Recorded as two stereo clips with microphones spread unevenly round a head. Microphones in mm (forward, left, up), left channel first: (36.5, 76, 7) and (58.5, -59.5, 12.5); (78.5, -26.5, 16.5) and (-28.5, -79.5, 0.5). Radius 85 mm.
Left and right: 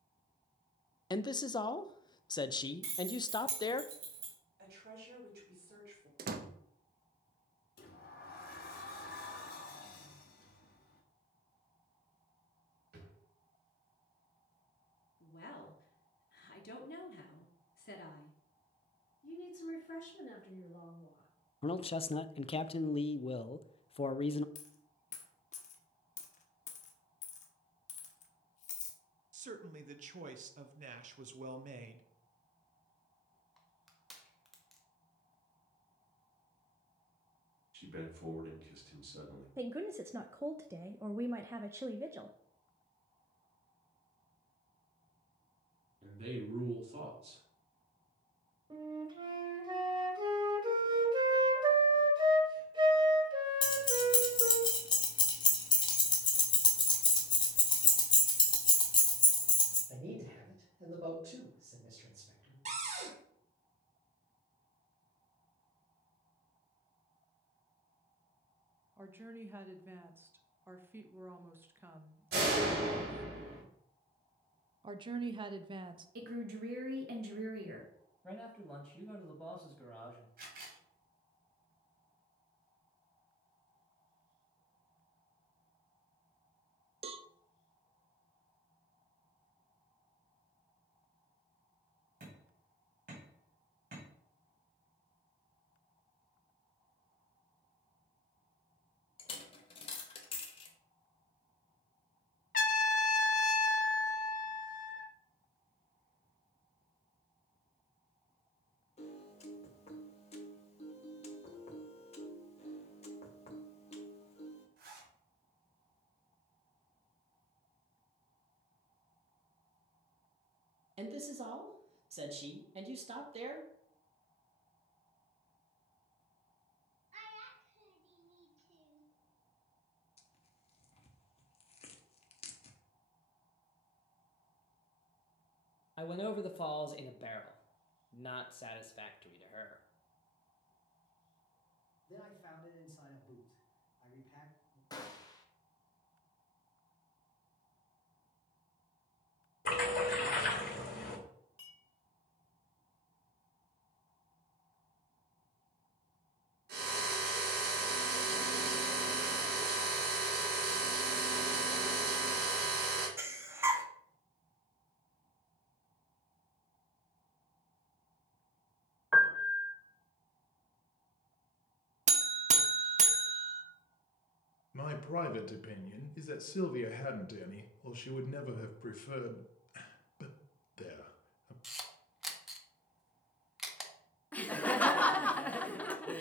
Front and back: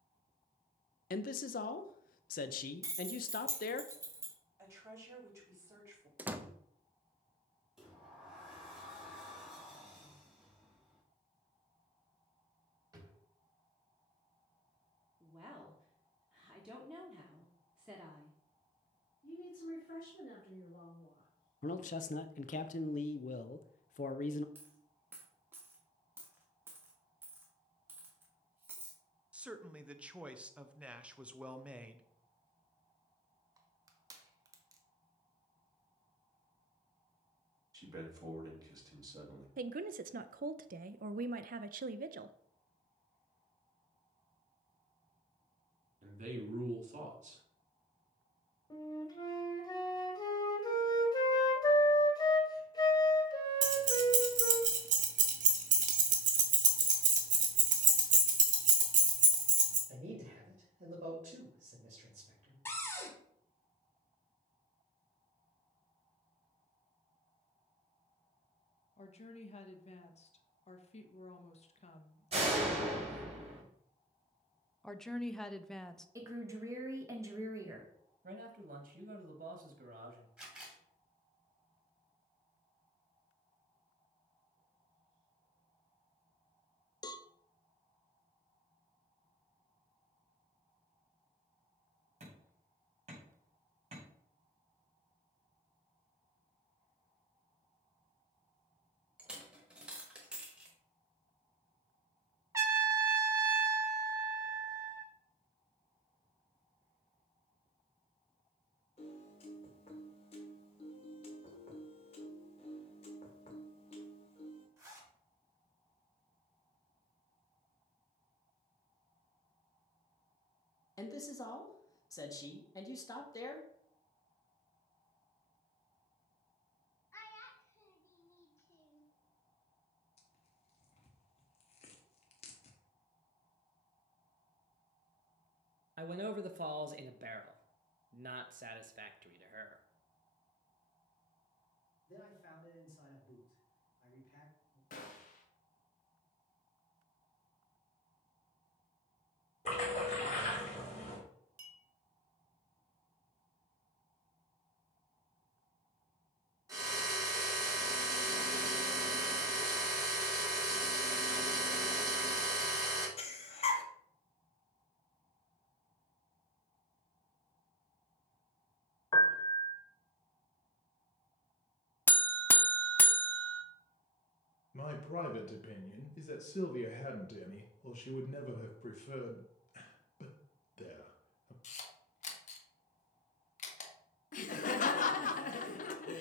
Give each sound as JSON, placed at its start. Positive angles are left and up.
{"t": 1.1, "sound": "a man speaking", "azimuth_deg": 40, "distance_m": 0.5}
{"t": 2.8, "sound": "keys jangling", "azimuth_deg": -90, "distance_m": 1.9}
{"t": 4.6, "sound": "a woman speaking", "azimuth_deg": -90, "distance_m": 4.0}
{"t": 6.2, "sound": "a door slam", "azimuth_deg": -75, "distance_m": 0.7}
{"t": 7.8, "sound": "a sliding door", "azimuth_deg": 115, "distance_m": 1.1}
{"t": 12.9, "sound": "a drawer", "azimuth_deg": -90, "distance_m": 2.5}
{"t": 15.2, "sound": "a woman speaking", "azimuth_deg": 120, "distance_m": 1.0}
{"t": 19.2, "sound": "a woman speaking", "azimuth_deg": 70, "distance_m": 2.0}
{"t": 21.6, "sound": "a man speaking", "azimuth_deg": 55, "distance_m": 0.5}
{"t": 24.6, "sound": "a dropped coin", "azimuth_deg": 125, "distance_m": 0.9}
{"t": 29.3, "sound": "a man speaking", "azimuth_deg": -80, "distance_m": 0.8}
{"t": 33.6, "sound": "crushing", "azimuth_deg": -165, "distance_m": 0.9}
{"t": 37.7, "sound": "a man speaking", "azimuth_deg": -95, "distance_m": 3.0}
{"t": 39.6, "sound": "a woman speaking", "azimuth_deg": -155, "distance_m": 0.5}
{"t": 46.0, "sound": "a man speaking", "azimuth_deg": -140, "distance_m": 2.5}
{"t": 48.7, "sound": "a flute", "azimuth_deg": -25, "distance_m": 1.7}
{"t": 53.6, "sound": "keys jangling", "azimuth_deg": 165, "distance_m": 0.7}
{"t": 59.9, "sound": "a man speaking", "azimuth_deg": -130, "distance_m": 2.0}
{"t": 62.6, "sound": "a cupboard door", "azimuth_deg": -45, "distance_m": 1.7}
{"t": 69.0, "sound": "a woman speaking", "azimuth_deg": -5, "distance_m": 1.1}
{"t": 72.3, "sound": "a door slam", "azimuth_deg": -115, "distance_m": 4.0}
{"t": 74.8, "sound": "a woman speaking", "azimuth_deg": -70, "distance_m": 0.6}
{"t": 76.2, "sound": "a woman speaking", "azimuth_deg": -90, "distance_m": 2.0}
{"t": 78.2, "sound": "a man speaking", "azimuth_deg": -170, "distance_m": 1.3}
{"t": 80.4, "sound": "a camera shutter", "azimuth_deg": -75, "distance_m": 2.5}
{"t": 87.0, "sound": "a cowbell", "azimuth_deg": -30, "distance_m": 0.6}
{"t": 92.2, "sound": "hammering", "azimuth_deg": -120, "distance_m": 3.5}
{"t": 99.2, "sound": "a dropped coin", "azimuth_deg": 115, "distance_m": 1.0}
{"t": 102.5, "sound": "a trumpet", "azimuth_deg": 130, "distance_m": 0.8}
{"t": 109.0, "sound": "a piano", "azimuth_deg": 65, "distance_m": 1.3}
{"t": 114.8, "sound": "a zipper", "azimuth_deg": -85, "distance_m": 3.5}
{"t": 121.0, "sound": "a man speaking", "azimuth_deg": -35, "distance_m": 1.3}
{"t": 127.1, "sound": "a child speaking", "azimuth_deg": -40, "distance_m": 1.5}
{"t": 130.2, "sound": "tearing paper", "azimuth_deg": 60, "distance_m": 1.0}
{"t": 136.0, "sound": "a man speaking", "azimuth_deg": 165, "distance_m": 0.6}
{"t": 142.1, "sound": "a man speaking", "azimuth_deg": 45, "distance_m": 2.5}
{"t": 144.9, "sound": "a gunshot", "azimuth_deg": 40, "distance_m": 1.1}
{"t": 149.7, "sound": "a splash", "azimuth_deg": 85, "distance_m": 2.5}
{"t": 151.6, "sound": "a clink", "azimuth_deg": -160, "distance_m": 1.3}
{"t": 156.7, "sound": "a drill", "azimuth_deg": -95, "distance_m": 3.0}
{"t": 163.2, "sound": "breathing", "azimuth_deg": -5, "distance_m": 1.3}
{"t": 169.1, "sound": "a piano", "azimuth_deg": 0, "distance_m": 1.2}
{"t": 172.1, "sound": "a buzzer", "azimuth_deg": -45, "distance_m": 0.9}
{"t": 174.7, "sound": "a man speaking", "azimuth_deg": 80, "distance_m": 0.9}
{"t": 181.6, "sound": "a camera shutter", "azimuth_deg": 10, "distance_m": 1.3}
{"t": 184.3, "sound": "laughter", "azimuth_deg": 20, "distance_m": 0.7}